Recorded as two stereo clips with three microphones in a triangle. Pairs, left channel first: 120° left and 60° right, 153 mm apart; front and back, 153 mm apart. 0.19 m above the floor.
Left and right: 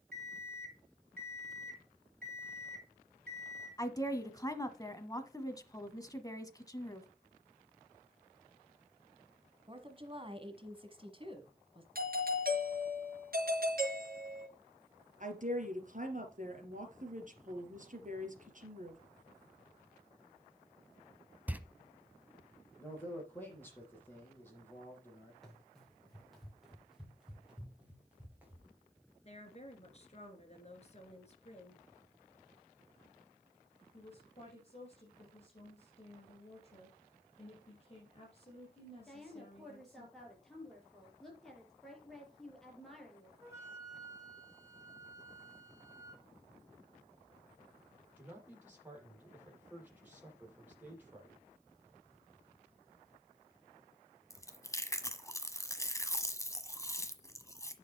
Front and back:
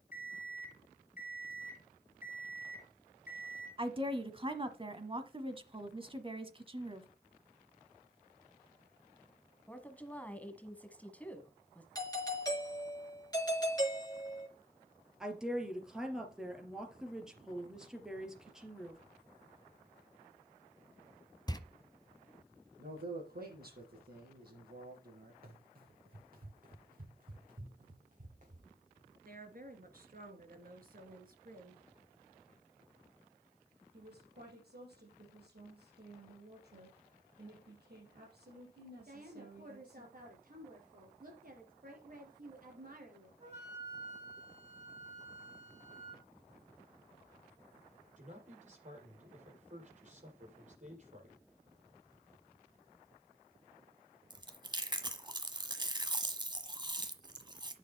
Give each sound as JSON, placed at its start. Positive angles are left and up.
{"t": 0.1, "sound": "an alarm clock", "azimuth_deg": -35, "distance_m": 2.5}
{"t": 3.8, "sound": "a woman speaking", "azimuth_deg": 170, "distance_m": 1.2}
{"t": 9.7, "sound": "a woman speaking", "azimuth_deg": -75, "distance_m": 1.3}
{"t": 11.9, "sound": "a doorbell", "azimuth_deg": -65, "distance_m": 4.0}
{"t": 15.2, "sound": "a woman speaking", "azimuth_deg": -95, "distance_m": 3.5}
{"t": 21.5, "sound": "a door slam", "azimuth_deg": 5, "distance_m": 0.9}
{"t": 22.8, "sound": "a man speaking", "azimuth_deg": -160, "distance_m": 6.5}
{"t": 25.4, "sound": "running footsteps", "azimuth_deg": -155, "distance_m": 6.5}
{"t": 29.2, "sound": "a woman speaking", "azimuth_deg": 165, "distance_m": 2.5}
{"t": 33.9, "sound": "a woman speaking", "azimuth_deg": 170, "distance_m": 5.5}
{"t": 39.1, "sound": "a woman speaking", "azimuth_deg": -150, "distance_m": 4.5}
{"t": 43.4, "sound": "a flute", "azimuth_deg": -135, "distance_m": 5.0}
{"t": 48.2, "sound": "a man speaking", "azimuth_deg": -140, "distance_m": 7.0}
{"t": 54.3, "sound": "chewing", "azimuth_deg": 165, "distance_m": 1.3}